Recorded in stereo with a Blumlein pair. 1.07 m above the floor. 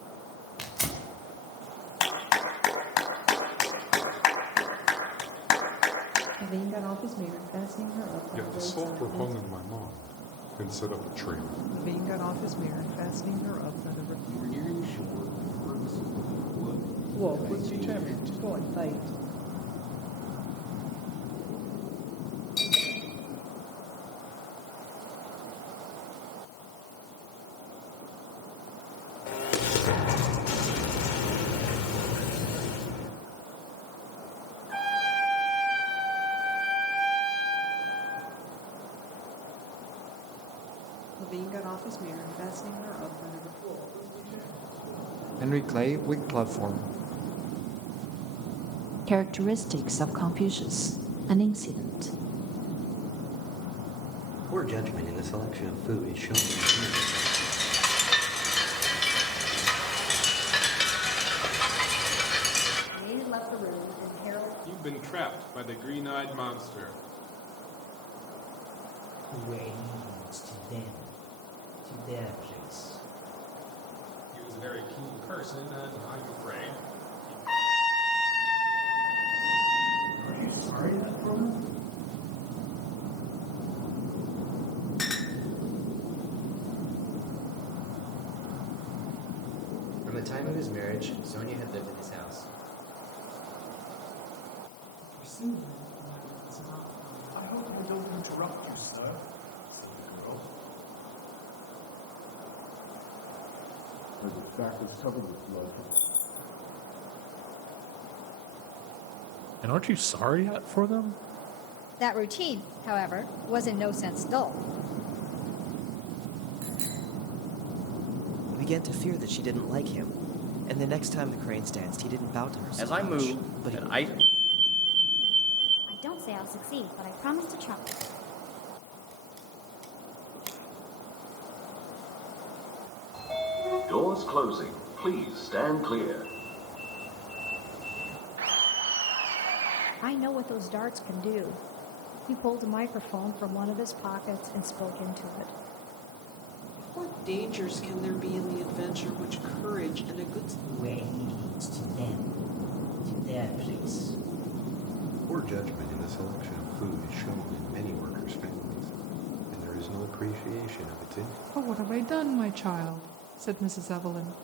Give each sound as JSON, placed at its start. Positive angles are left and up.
{"t": 0.6, "sound": "tearing paper", "azimuth_deg": -5, "distance_m": 4.5}
{"t": 2.0, "sound": "a clap", "azimuth_deg": 35, "distance_m": 6.0}
{"t": 6.4, "sound": "a woman speaking", "azimuth_deg": -20, "distance_m": 1.9}
{"t": 8.3, "sound": "a man speaking", "azimuth_deg": 15, "distance_m": 3.0}
{"t": 11.7, "sound": "a woman speaking", "azimuth_deg": 45, "distance_m": 1.0}
{"t": 14.3, "sound": "a man speaking", "azimuth_deg": 10, "distance_m": 9.0}
{"t": 17.1, "sound": "a woman speaking", "azimuth_deg": -10, "distance_m": 1.6}
{"t": 22.6, "sound": "a bell", "azimuth_deg": 20, "distance_m": 7.5}
{"t": 29.3, "sound": "an explosion", "azimuth_deg": 45, "distance_m": 3.0}
{"t": 34.7, "sound": "a trumpet", "azimuth_deg": -10, "distance_m": 10.0}
{"t": 41.2, "sound": "a woman speaking", "azimuth_deg": -10, "distance_m": 2.5}
{"t": 43.6, "sound": "a woman speaking", "azimuth_deg": -50, "distance_m": 4.5}
{"t": 45.4, "sound": "a man speaking", "azimuth_deg": -15, "distance_m": 1.4}
{"t": 49.1, "sound": "a woman speaking", "azimuth_deg": -15, "distance_m": 0.5}
{"t": 54.5, "sound": "a man speaking", "azimuth_deg": -5, "distance_m": 3.5}
{"t": 56.3, "sound": "a chime", "azimuth_deg": 5, "distance_m": 3.0}
{"t": 62.9, "sound": "a woman speaking", "azimuth_deg": 55, "distance_m": 1.5}
{"t": 64.7, "sound": "a man speaking", "azimuth_deg": 20, "distance_m": 3.5}
{"t": 69.3, "sound": "a man speaking", "azimuth_deg": 5, "distance_m": 4.0}
{"t": 74.3, "sound": "a man speaking", "azimuth_deg": 15, "distance_m": 6.0}
{"t": 77.5, "sound": "a trumpet", "azimuth_deg": 15, "distance_m": 6.5}
{"t": 80.2, "sound": "a man speaking", "azimuth_deg": -70, "distance_m": 9.5}
{"t": 85.0, "sound": "a clink", "azimuth_deg": 15, "distance_m": 2.5}
{"t": 90.1, "sound": "a man speaking", "azimuth_deg": -35, "distance_m": 4.5}
{"t": 95.0, "sound": "a woman speaking", "azimuth_deg": -15, "distance_m": 9.5}
{"t": 97.3, "sound": "a man speaking", "azimuth_deg": 70, "distance_m": 2.0}
{"t": 104.2, "sound": "a man speaking", "azimuth_deg": 50, "distance_m": 2.0}
{"t": 105.9, "sound": "keys jangling", "azimuth_deg": 65, "distance_m": 0.8}
{"t": 109.6, "sound": "a man speaking", "azimuth_deg": -45, "distance_m": 0.8}
{"t": 112.0, "sound": "a woman speaking", "azimuth_deg": 40, "distance_m": 0.7}
{"t": 116.6, "sound": "a bicycle bell", "azimuth_deg": -50, "distance_m": 8.5}
{"t": 118.5, "sound": "a man speaking", "azimuth_deg": -40, "distance_m": 0.8}
{"t": 122.8, "sound": "a man speaking", "azimuth_deg": 0, "distance_m": 1.7}
{"t": 124.2, "sound": "a fire alarm", "azimuth_deg": -35, "distance_m": 6.5}
{"t": 125.9, "sound": "a woman speaking", "azimuth_deg": 50, "distance_m": 1.3}
{"t": 127.9, "sound": "a camera shutter", "azimuth_deg": -25, "distance_m": 4.0}
{"t": 133.1, "sound": "a sliding door", "azimuth_deg": 0, "distance_m": 2.0}
{"t": 138.4, "sound": "laughter", "azimuth_deg": -70, "distance_m": 1.7}
{"t": 140.0, "sound": "a woman speaking", "azimuth_deg": 50, "distance_m": 1.1}
{"t": 146.8, "sound": "a woman speaking", "azimuth_deg": 10, "distance_m": 3.0}
{"t": 150.6, "sound": "a man speaking", "azimuth_deg": 0, "distance_m": 6.5}
{"t": 155.3, "sound": "a man speaking", "azimuth_deg": -35, "distance_m": 2.5}
{"t": 161.6, "sound": "a woman speaking", "azimuth_deg": -30, "distance_m": 0.9}